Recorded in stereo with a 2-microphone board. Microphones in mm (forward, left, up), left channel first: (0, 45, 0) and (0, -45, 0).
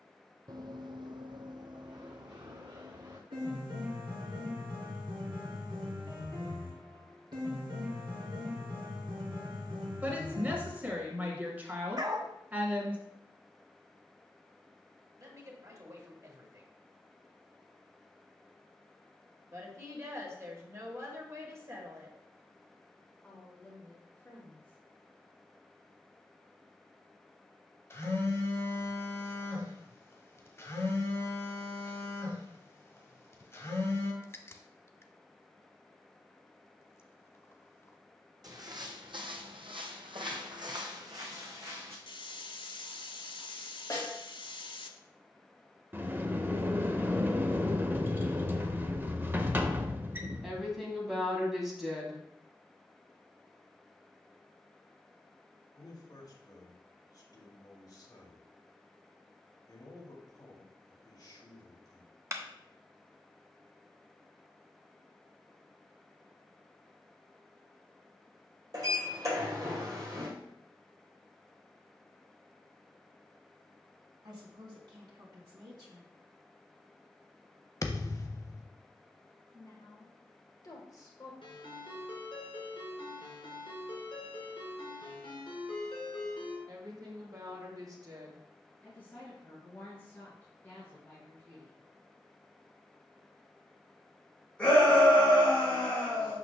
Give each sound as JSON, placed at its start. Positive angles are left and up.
{"t": 0.5, "sound": "running footsteps", "side_deg": -50, "distance_m": 0.5}
{"t": 3.3, "sound": "a piano", "side_deg": -55, "distance_m": 2.5}
{"t": 10.0, "sound": "a woman speaking", "side_deg": -20, "distance_m": 1.9}
{"t": 12.0, "sound": "a dog barking", "side_deg": -50, "distance_m": 0.8}
{"t": 15.2, "sound": "a man speaking", "side_deg": -40, "distance_m": 1.6}
{"t": 19.5, "sound": "a woman speaking", "side_deg": -30, "distance_m": 1.6}
{"t": 23.2, "sound": "a woman speaking", "side_deg": 25, "distance_m": 1.3}
{"t": 27.9, "sound": "a phone buzzing", "side_deg": 30, "distance_m": 1.2}
{"t": 34.2, "sound": "a crack", "side_deg": 30, "distance_m": 0.6}
{"t": 38.4, "sound": "footsteps", "side_deg": -45, "distance_m": 1.2}
{"t": 42.1, "sound": "a hiss", "side_deg": 70, "distance_m": 0.6}
{"t": 43.9, "sound": "a snare drum", "side_deg": 40, "distance_m": 2.5}
{"t": 45.9, "sound": "a sliding door", "side_deg": -25, "distance_m": 0.6}
{"t": 50.4, "sound": "a woman speaking", "side_deg": 0, "distance_m": 2.0}
{"t": 55.8, "sound": "a man speaking", "side_deg": 45, "distance_m": 1.8}
{"t": 62.3, "sound": "a clap", "side_deg": -30, "distance_m": 0.7}
{"t": 68.7, "sound": "a sliding door", "side_deg": -45, "distance_m": 4.0}
{"t": 74.2, "sound": "a woman speaking", "side_deg": -50, "distance_m": 2.0}
{"t": 77.8, "sound": "a thud", "side_deg": 40, "distance_m": 0.7}
{"t": 79.5, "sound": "a woman speaking", "side_deg": 45, "distance_m": 1.8}
{"t": 81.4, "sound": "a ringtone", "side_deg": 70, "distance_m": 2.0}
{"t": 86.7, "sound": "a woman speaking", "side_deg": -45, "distance_m": 1.6}
{"t": 88.8, "sound": "a woman speaking", "side_deg": 25, "distance_m": 2.5}
{"t": 94.6, "sound": "a shout", "side_deg": 15, "distance_m": 3.0}